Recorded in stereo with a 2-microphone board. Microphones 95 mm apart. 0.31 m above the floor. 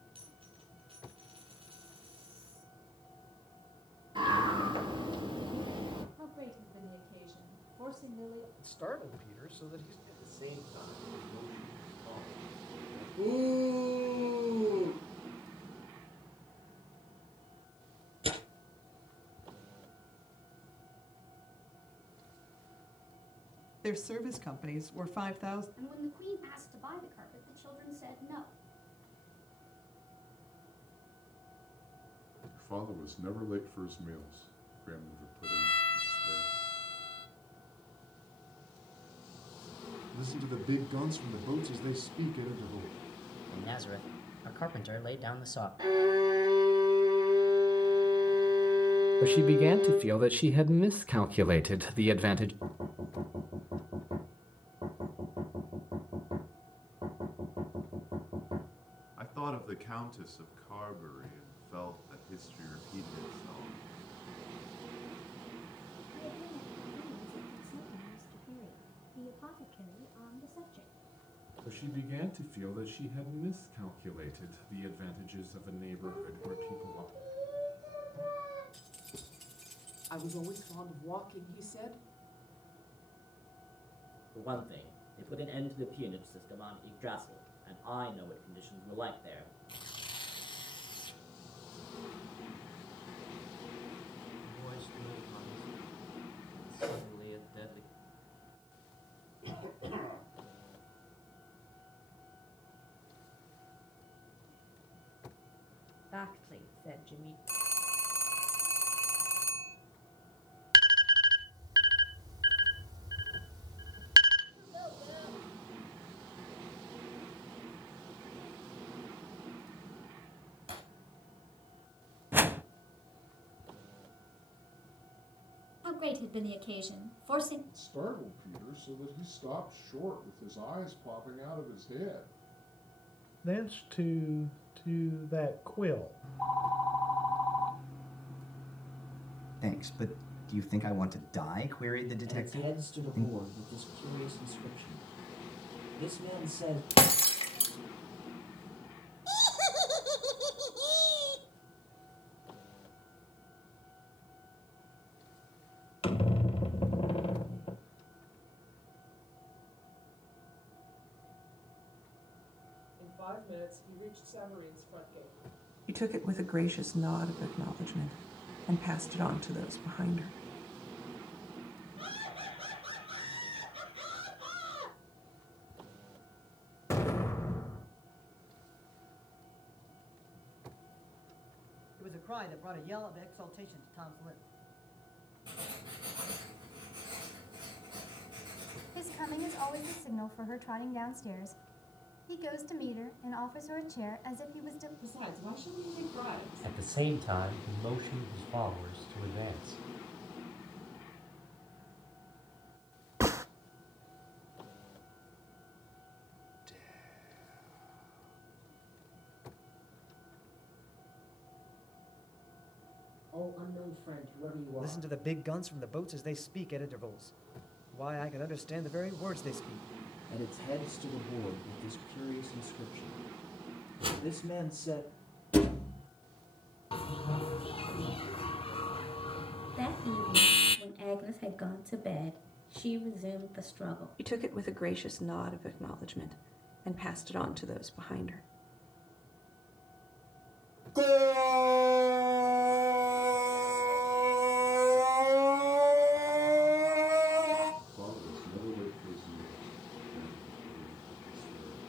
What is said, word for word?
How great has been the occasion, forcing Lily... It startled Peter so that he's at the same time. Ooh! Their service companies were five thousand. And when the Queen asked to buy the carpet, the children said no. Her father was never late for his meals, grandmother put in despair. Listen to the big guns from the boats as they speak at interval. In Nazareth, a carpenter laid down the saw. But she began to feel that she had miscalculated the advantage. I thought of the Countess of Carbury and felt that history repeated itself. The apothecary on the subject. But she began to feel that she had miscalculated the advantages of a neighborhood where people are. I was always fond of walking, he said. For one thing, they put an end to the peonage system on Yggdrasil, and I know what conditions were like there. The boy stood upon his feet, suddenly a deadly... Back, please, said Jimmy. How great had been the occasion, forcing... It startled Peter so that he stopped short with his eyes popping out of his head. Thence to, to that quill. Thanks, but do you think I want to die? Queried the detective. And its head stood aboard with this curious inscription. This man said... five minutes, he reached Savarine's front gate. He took it with a gracious nod of acknowledgement and passed it on to those behind her. It was a cry that brought a yell of exultation to Tom's lips. His coming is always a signal for her trotting downstairs. He goes to meet her and offers her a chair as if he was to... Besides, why shouldn't he take bribes? At the same time, he motioned his followers to advance. Oh, unknown friend, whoever you are. Listen to the big guns from the boats as they speak at intervals. Why, I can understand the very words they speak. And its head stood aboard with this curious inscription. This man said... That evening, when Agnes had gone to bed, she resumed the struggle. He took it with a gracious nod of acknowledgement and passed it on to those behind her.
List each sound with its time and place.
0.1 s a dropped coin: 75° right (ahead or behind), 5.5 m
4.2 s a scream: 55° right (ahead or behind), 6.5 m
6.2 s a woman speaking: 50° right (ahead or behind), 2 m
8.6 s a man speaking: 15° left (ahead or behind), 1.7 m
10.1 s a man speaking: 45° right (ahead or behind), 8 m
13.2 s a shout: 80° right, 4 m
18.2 s tearing paper: 75° right (ahead or behind), 3 m
23.8 s a woman speaking: 5° right (ahead or behind), 2 m
25.8 s a woman speaking: 30° right (ahead or behind), 2.5 m
32.5 s a man speaking: 20° right (ahead or behind), 4 m
35.4 s a violin: 65° left (ahead or behind), 2 m
40.1 s a man speaking: 65° right (ahead or behind), 2 m
43.5 s a man speaking: 45° left (ahead or behind), 1.5 m
45.8 s a violin: 50° right (ahead or behind), 2.5 m
49.2 s a man speaking: 15° right (ahead or behind), 0.8 m
52.6 s knocking: 70° right (ahead or behind), 8.5 m
59.2 s a man speaking: 5° left (ahead or behind), 3.5 m
66.2 s a woman speaking: 15° left (ahead or behind), 3.5 m
71.7 s a man speaking: 25° right (ahead or behind), 4.5 m
76.0 s singing: 40° right (ahead or behind), 6.5 m
78.7 s keys jangling: centre (ahead or behind), 4.5 m
80.1 s a woman speaking: 40° left (ahead or behind), 3 m
84.3 s a man speaking: 25° right (ahead or behind), 4.5 m
89.7 s tearing paper: 55° left (ahead or behind), 1.2 m
94.4 s a man speaking: 55° left (ahead or behind), 3 m
96.8 s a whoosh: 5° right (ahead or behind), 5.5 m
99.4 s a cough: 65° right (ahead or behind), 8 m
106.1 s a woman speaking: 10° left (ahead or behind), 1.7 m
107.5 s a phone ringing: 25° left (ahead or behind), 0.7 m
110.7 s an alarm: 45° right (ahead or behind), 1.7 m
114.5 s a child speaking: 55° right (ahead or behind), 1.6 m
120.7 s breaking glass: 80° right, 9.5 m
122.3 s a whoosh: 20° right (ahead or behind), 0.5 m
125.8 s a woman speaking: 70° right (ahead or behind), 2.5 m
127.7 s a man speaking: 45° right (ahead or behind), 7 m
133.4 s a man speaking: 15° left (ahead or behind), 1.0 m
136.2 s a phone ringing: 5° left (ahead or behind), 2 m
139.6 s a man speaking: 35° left (ahead or behind), 2.5 m
142.3 s a man speaking: 65° right (ahead or behind), 6 m
146.9 s breaking glass: 80° left, 2.0 m
149.3 s laughter: 40° left (ahead or behind), 2.0 m
156.0 s a squeak: 75° left (ahead or behind), 0.9 m
163.0 s a woman speaking: 75° right (ahead or behind), 6 m
165.9 s a woman speaking: 30° right (ahead or behind), 2 m
172.0 s laughter: 80° right, 7.5 m
176.9 s an explosion: 30° left (ahead or behind), 1.5 m
182.0 s a man speaking: 20° right (ahead or behind), 2.5 m
185.5 s writing: 50° right (ahead or behind), 6.5 m
188.9 s a woman speaking: 35° left (ahead or behind), 1.9 m
195.0 s a woman speaking: 75° right (ahead or behind), 6.5 m
196.6 s a man speaking: 50° right (ahead or behind), 2 m
203.2 s a gunshot: 30° right (ahead or behind), 0.6 m
206.7 s whispering: 5° right (ahead or behind), 1.4 m
213.3 s a man speaking: 60° right (ahead or behind), 7.5 m
214.8 s a man speaking: 5° left (ahead or behind), 1.0 m
220.3 s a man speaking: 30° left (ahead or behind), 3.5 m
224.0 s a whoosh: 75° right (ahead or behind), 1.8 m
225.5 s a thud: 15° left (ahead or behind), 5 m
226.9 s a bell: 75° left (ahead or behind), 0.6 m
229.8 s a woman speaking: 10° right (ahead or behind), 4.5 m
234.2 s a woman speaking: 10° left (ahead or behind), 1.2 m
240.9 s a shout: 40° right (ahead or behind), 1.2 m
247.8 s a man speaking: 55° right (ahead or behind), 6 m